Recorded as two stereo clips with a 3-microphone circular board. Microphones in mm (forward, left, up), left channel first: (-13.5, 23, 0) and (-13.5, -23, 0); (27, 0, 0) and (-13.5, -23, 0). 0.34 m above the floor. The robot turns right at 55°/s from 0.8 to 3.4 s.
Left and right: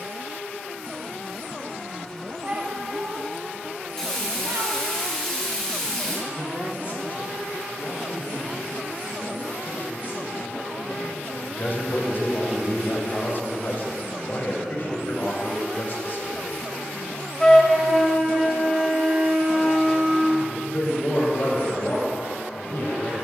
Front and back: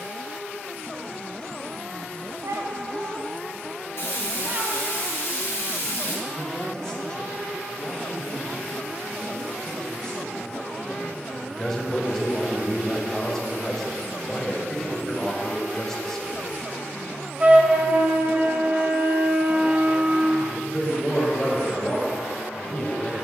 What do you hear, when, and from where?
2.4 s a cat meowing: 155° right, 0.8 m; by 4.8 s 105° right, 0.8 m
4.0 s frying: 10° left, 3.5 m
6.3 s a man speaking: 100° left, 2.5 m
11.5 s a man speaking: 105° left, 1.7 m
17.4 s a flute: 165° left, 0.9 m
20.4 s a man speaking: 90° left, 1.8 m